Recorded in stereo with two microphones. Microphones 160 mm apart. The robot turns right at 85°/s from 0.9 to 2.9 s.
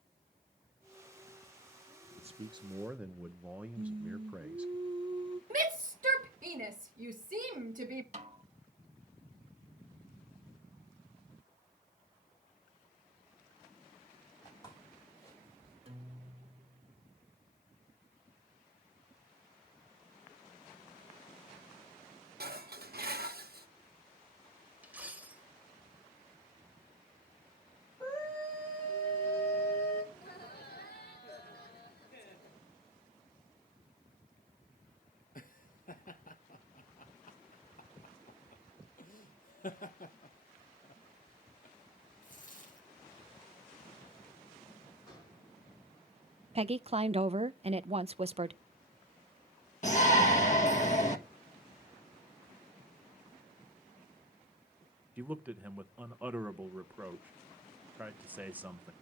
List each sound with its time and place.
2.2 s a man speaking: 75° right, 0.7 m; by 4.8 s 10° right, 0.7 m
3.8 s singing: 30° right (ahead or behind), 0.5 m
5.5 s a shout: 55° right (ahead or behind), 1.3 m
8.1 s a snare drum: 45° right (ahead or behind), 1.6 m
14.4 s footsteps: 25° left (ahead or behind), 9.5 m; by 15.8 s 20° left (ahead or behind), 9 m
15.8 s a guitar: 35° right (ahead or behind), 1.6 m
22.4 s dishes clattering: 75° right (ahead or behind), 1.0 m
24.8 s a dropped coin: 10° right (ahead or behind), 1.6 m
28.0 s a scream: 15° left (ahead or behind), 6 m
30.1 s laughter: 80° left, 2.5 m
35.4 s laughter: 55° left (ahead or behind), 1.0 m
42.2 s a dropped coin: 55° left (ahead or behind), 5 m
45.1 s a gunshot: 25° left (ahead or behind), 9 m
46.5 s a woman speaking: 40° right (ahead or behind), 0.5 m
49.8 s a shout: 50° left (ahead or behind), 1.5 m
55.2 s a man speaking: 10° right (ahead or behind), 0.9 m